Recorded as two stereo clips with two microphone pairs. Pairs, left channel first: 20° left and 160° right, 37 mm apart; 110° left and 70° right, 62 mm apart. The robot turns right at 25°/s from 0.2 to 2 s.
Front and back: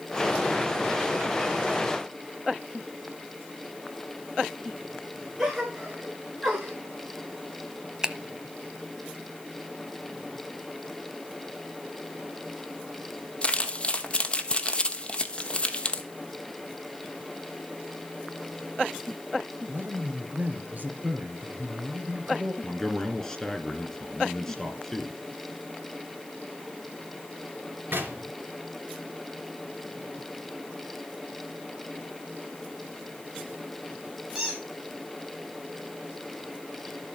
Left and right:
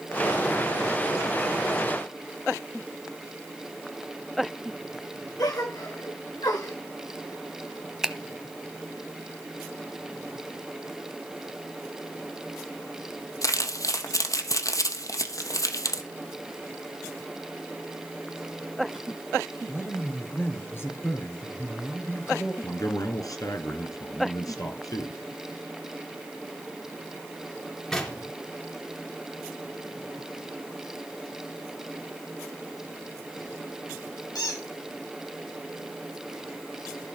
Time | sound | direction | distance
5.4 | a gasp | 120° left | 9 m
8.0 | a finger snap | 130° right | 0.9 m
13.4 | crumpling | 85° left | 1.2 m
19.7 | a man speaking | 160° left | 3 m
22.6 | a man speaking | 100° left | 3.5 m
27.9 | knocking | 170° right | 3 m
34.4 | a squeak | 120° left | 6 m